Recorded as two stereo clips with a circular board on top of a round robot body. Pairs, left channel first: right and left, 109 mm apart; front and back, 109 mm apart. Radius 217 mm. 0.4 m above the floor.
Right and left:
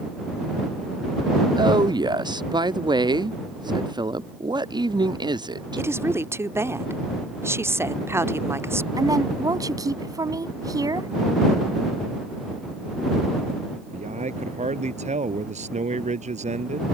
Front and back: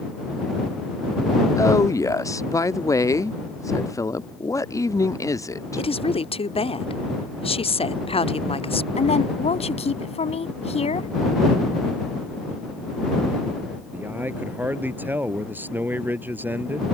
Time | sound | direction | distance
1.6 | a woman speaking | 55° left | ?
5.8 | a woman speaking | 25° left | ?
9.0 | a woman speaking | 30° left | ?
13.9 | a man speaking | 105° left | ?